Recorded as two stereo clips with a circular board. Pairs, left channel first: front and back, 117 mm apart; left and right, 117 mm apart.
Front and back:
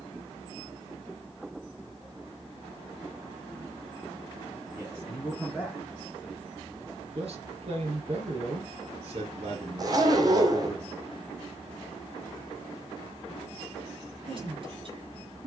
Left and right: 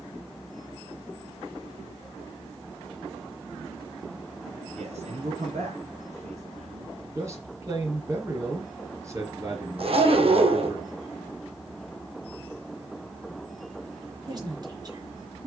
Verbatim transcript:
Yes, and we'll come back. Just playing February, said Vladimir. There's no danger.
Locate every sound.
4.7 s a man speaking: 105° right, 4 m; by 6.9 s 90° right, 4.5 m
7.2 s a man speaking: 155° right, 3.5 m
9.8 s a zipper: 125° right, 2 m
14.3 s a woman speaking: 140° right, 3.5 m